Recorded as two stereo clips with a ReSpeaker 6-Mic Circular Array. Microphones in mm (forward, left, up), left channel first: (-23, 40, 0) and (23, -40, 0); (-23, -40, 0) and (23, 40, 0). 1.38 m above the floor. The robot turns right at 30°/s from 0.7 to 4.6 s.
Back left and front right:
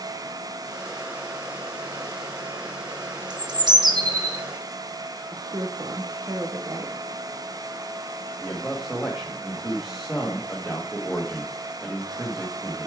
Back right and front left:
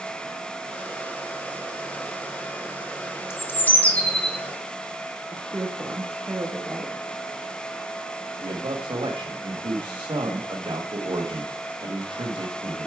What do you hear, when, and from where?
3.3 s a bird: 65° right, 1.0 m; by 4.4 s 35° right, 1.0 m
5.3 s a woman speaking: 10° right, 1.0 m
8.4 s a man speaking: 30° left, 1.2 m